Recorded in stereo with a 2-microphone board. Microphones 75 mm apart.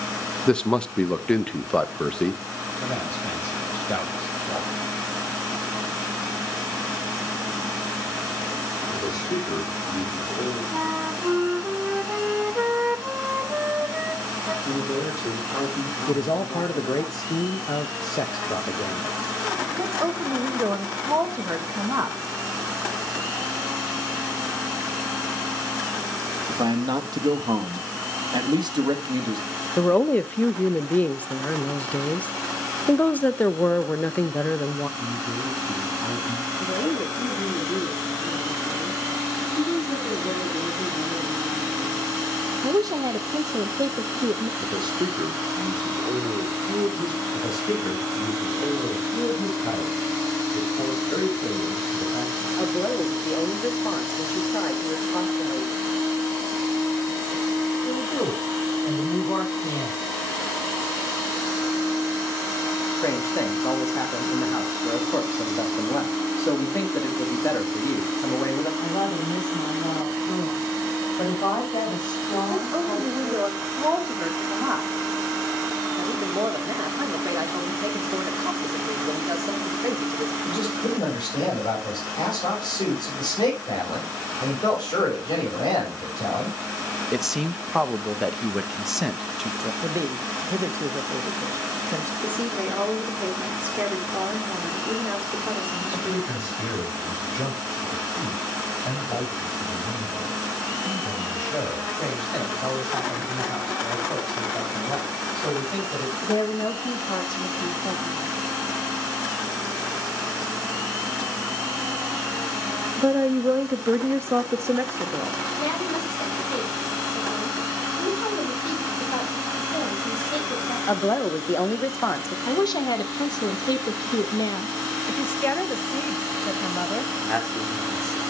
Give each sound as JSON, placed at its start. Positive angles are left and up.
{"t": 0.5, "sound": "a man speaking", "side_deg": 15, "distance_m": 0.7}
{"t": 2.8, "sound": "a man speaking", "side_deg": 25, "distance_m": 5.0}
{"t": 8.9, "sound": "a man speaking", "side_deg": 75, "distance_m": 3.5}
{"t": 10.7, "sound": "a flute", "side_deg": -15, "distance_m": 0.7}
{"t": 14.7, "sound": "a man speaking", "side_deg": 45, "distance_m": 4.0}
{"t": 16.1, "sound": "a man speaking", "side_deg": 65, "distance_m": 0.8}
{"t": 19.8, "sound": "a woman speaking", "side_deg": -40, "distance_m": 1.4}
{"t": 26.5, "sound": "a man speaking", "side_deg": -70, "distance_m": 1.2}
{"t": 29.8, "sound": "a woman speaking", "side_deg": 25, "distance_m": 0.6}
{"t": 35.0, "sound": "a man speaking", "side_deg": -75, "distance_m": 1.8}
{"t": 36.6, "sound": "a woman speaking", "side_deg": 50, "distance_m": 6.5}
{"t": 42.6, "sound": "a woman speaking", "side_deg": -55, "distance_m": 0.6}
{"t": 44.6, "sound": "a man speaking", "side_deg": -80, "distance_m": 1.7}
{"t": 47.3, "sound": "a man speaking", "side_deg": 45, "distance_m": 5.5}
{"t": 52.6, "sound": "a woman speaking", "side_deg": 35, "distance_m": 2.0}
{"t": 57.8, "sound": "a man speaking", "side_deg": 40, "distance_m": 6.0}
{"t": 63.0, "sound": "a man speaking", "side_deg": 40, "distance_m": 2.0}
{"t": 68.8, "sound": "a woman speaking", "side_deg": 85, "distance_m": 4.0}
{"t": 72.5, "sound": "a woman speaking", "side_deg": -30, "distance_m": 2.5}
{"t": 76.0, "sound": "a man speaking", "side_deg": -50, "distance_m": 2.5}
{"t": 80.5, "sound": "a man speaking", "side_deg": 70, "distance_m": 6.0}
{"t": 87.1, "sound": "a man speaking", "side_deg": -5, "distance_m": 0.7}
{"t": 89.8, "sound": "a man speaking", "side_deg": -45, "distance_m": 1.0}
{"t": 92.2, "sound": "a woman speaking", "side_deg": -25, "distance_m": 2.5}
{"t": 95.9, "sound": "a man speaking", "side_deg": 35, "distance_m": 7.5}
{"t": 102.0, "sound": "a man speaking", "side_deg": 10, "distance_m": 6.0}
{"t": 106.2, "sound": "a woman speaking", "side_deg": 75, "distance_m": 1.9}
{"t": 113.0, "sound": "a woman speaking", "side_deg": -35, "distance_m": 1.0}
{"t": 115.6, "sound": "a woman speaking", "side_deg": 65, "distance_m": 6.5}
{"t": 120.9, "sound": "a woman speaking", "side_deg": 35, "distance_m": 1.0}
{"t": 122.5, "sound": "a woman speaking", "side_deg": 65, "distance_m": 1.1}
{"t": 125.1, "sound": "a woman speaking", "side_deg": 30, "distance_m": 0.8}
{"t": 127.2, "sound": "a man speaking", "side_deg": 5, "distance_m": 3.5}